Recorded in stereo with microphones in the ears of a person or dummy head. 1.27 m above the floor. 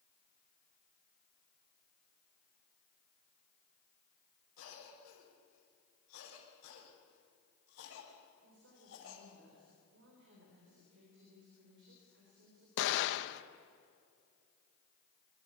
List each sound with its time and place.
4.6 s a cough: 75° left (ahead or behind), 4.5 m
8.4 s a woman speaking: 70° right (ahead or behind), 4 m
12.8 s an explosion: 75° left (ahead or behind), 0.9 m